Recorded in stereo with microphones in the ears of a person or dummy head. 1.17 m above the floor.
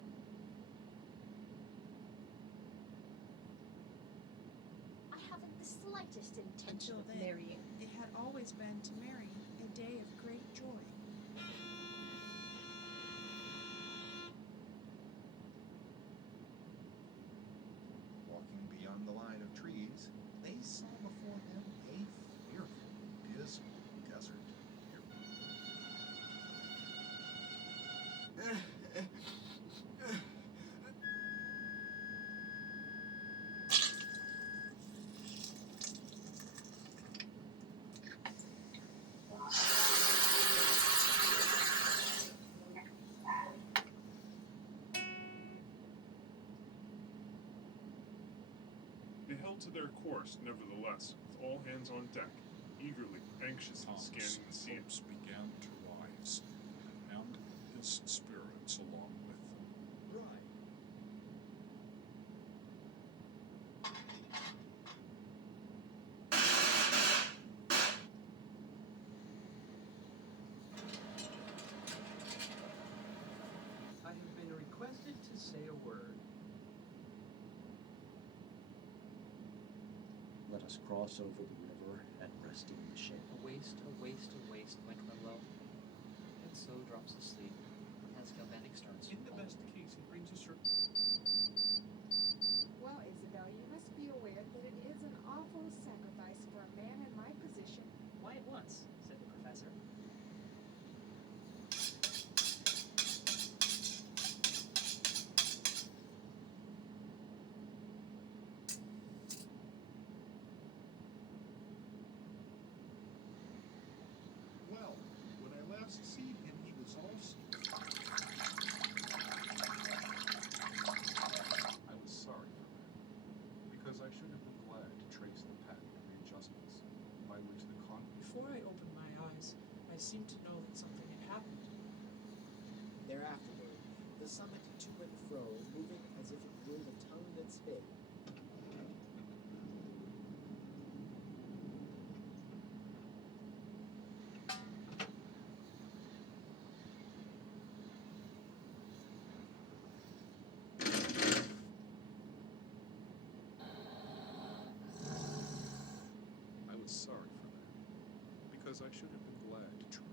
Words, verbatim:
I haven't the slightest intention of marrying. It had always been to Mary a day of great joy. Walking beyond the line of trees, they saw before them a fearful, dismal desert. They held to their course, nevertheless, with all hands on deck, eagerly, anxiously scanning the scene. Hopes began to rise, and his spirits along with them. Right. I have been requested to say a word. Let us cross over the river and rest in the shade. A waste, a waste, a waste, went Remlo, and so drops asleep, as galvanic starts. In the best case, it brings a certain... Well, Isabel, you must be aware that it is an awful sacrifice for a man in my position. Why at once, said the professor. Well, when I last seen him, he was all... I was sorry for that, because I should have been glad to trace the pattern of readjustments by which the con... Before I opened my eyes, I seemed to know that something had happened. Thereafterward, the summit to and fro, moving as if it were the tongue that spake. Sorry for that, because I should have been glad to try.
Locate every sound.
5.1 s a woman speaking: 20° left (ahead or behind), 1.3 m; by 7.7 s 60° right (ahead or behind), 0.9 m
6.7 s a woman speaking: 55° left (ahead or behind), 0.5 m
11.3 s a violin: 15° left (ahead or behind), 1.2 m
18.2 s a man speaking: 70° right (ahead or behind), 0.7 m
25.1 s a violin: 45° right (ahead or behind), 1.1 m
28.4 s crying: 30° right (ahead or behind), 1.0 m
31.0 s a flute: 10° left (ahead or behind), 1.7 m
33.7 s a splash: 65° right (ahead or behind), 0.7 m
38.2 s a running tap: 30° right (ahead or behind), 1.0 m
44.9 s a guitar: 5° left (ahead or behind), 1.7 m
49.3 s a man speaking: 30° left (ahead or behind), 0.8 m
53.8 s a man speaking: 55° right (ahead or behind), 0.6 m
60.1 s a man speaking: 65° left (ahead or behind), 1.2 m
63.8 s dishes clattering: 20° left (ahead or behind), 1.2 m
66.3 s a gunshot: 55° right (ahead or behind), 1.2 m
70.7 s a dropped coin: 20° right (ahead or behind), 1.2 m
74.0 s a man speaking: centre (ahead or behind), 1.6 m
80.5 s a man speaking: 80° right, 0.6 m
83.3 s a man speaking: 10° right (ahead or behind), 1.4 m
89.1 s a man speaking: 5° right (ahead or behind), 1.6 m
90.6 s an alarm clock: 45° left (ahead or behind), 0.7 m
92.8 s a woman speaking: 20° right (ahead or behind), 0.6 m
98.2 s a man speaking: 20° right (ahead or behind), 1.3 m
101.7 s cutlery clinking: 55° right (ahead or behind), 0.6 m
108.7 s a camera shutter: 25° right (ahead or behind), 0.9 m
114.6 s a man speaking: 55° right (ahead or behind), 1.2 m
117.5 s a running tap: 60° right (ahead or behind), 0.5 m
121.9 s a man speaking: 20° right (ahead or behind), 1.6 m
128.2 s a woman speaking: 85° left, 0.9 m
133.1 s a man speaking: 25° left (ahead or behind), 0.7 m
138.3 s a sliding door: 25° left (ahead or behind), 1.2 m
144.5 s a snare drum: 25° left (ahead or behind), 0.7 m
150.8 s a rattle: 40° left (ahead or behind), 0.6 m
153.6 s snoring: 10° right (ahead or behind), 1.3 m
156.7 s a man speaking: 70° left (ahead or behind), 0.5 m